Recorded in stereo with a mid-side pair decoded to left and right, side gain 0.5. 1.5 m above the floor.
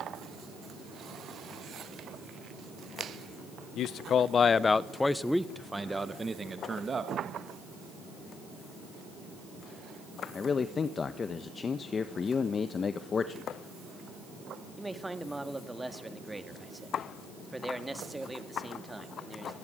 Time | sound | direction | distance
3.8 | a man speaking | 65° left | 1.4 m
10.3 | a man speaking | 35° left | 1.3 m
14.8 | a man speaking | 10° right | 2.5 m